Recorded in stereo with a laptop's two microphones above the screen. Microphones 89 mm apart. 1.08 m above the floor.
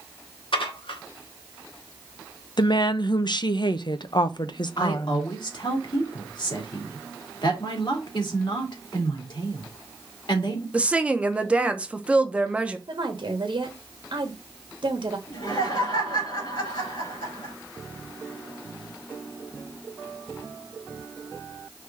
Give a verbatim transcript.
The man whom she hated offered his arm. I always tell people, said he, that my luck is not in my tail. And they... The singing and the dance fulfilled their measure. But my dear Lydia, I don't get up.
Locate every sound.
0.5 s dishes clattering: 80° left, 3 m
2.6 s a woman speaking: 55° left (ahead or behind), 0.7 m
4.8 s a woman speaking: 55° left (ahead or behind), 2 m
10.7 s a woman speaking: 15° right (ahead or behind), 0.8 m
12.9 s a woman speaking: 60° right (ahead or behind), 1.3 m
15.3 s laughter: 60° left (ahead or behind), 3 m